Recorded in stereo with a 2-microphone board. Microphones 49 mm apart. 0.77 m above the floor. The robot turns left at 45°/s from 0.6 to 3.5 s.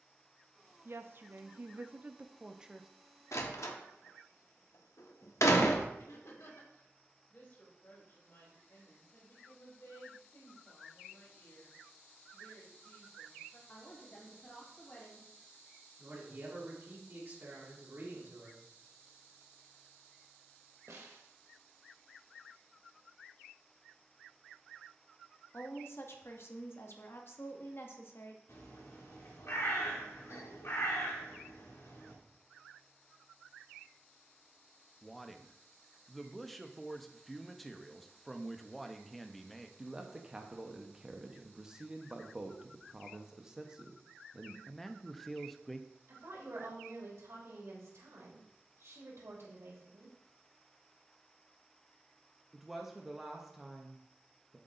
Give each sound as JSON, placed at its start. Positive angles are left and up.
{"t": 0.8, "sound": "a woman speaking", "azimuth_deg": -80, "distance_m": 0.5}
{"t": 3.3, "sound": "a door slam", "side_deg": 70, "distance_m": 0.8}
{"t": 6.0, "sound": "laughter", "side_deg": 70, "distance_m": 1.9}
{"t": 7.3, "sound": "a woman speaking", "side_deg": 70, "distance_m": 2.5}
{"t": 13.7, "sound": "a woman speaking", "side_deg": 45, "distance_m": 1.5}
{"t": 16.0, "sound": "a man speaking", "side_deg": -45, "distance_m": 2.5}
{"t": 20.9, "sound": "a snare drum", "side_deg": -75, "distance_m": 1.3}
{"t": 25.5, "sound": "a woman speaking", "side_deg": 55, "distance_m": 1.0}
{"t": 28.5, "sound": "a bird", "side_deg": 75, "distance_m": 1.8}
{"t": 35.0, "sound": "a man speaking", "side_deg": 0, "distance_m": 0.5}
{"t": 39.8, "sound": "a man speaking", "side_deg": -15, "distance_m": 0.7}
{"t": 44.7, "sound": "a man speaking", "side_deg": 5, "distance_m": 0.5}
{"t": 46.1, "sound": "a woman speaking", "side_deg": -75, "distance_m": 2.5}
{"t": 52.5, "sound": "a woman speaking", "side_deg": -5, "distance_m": 0.7}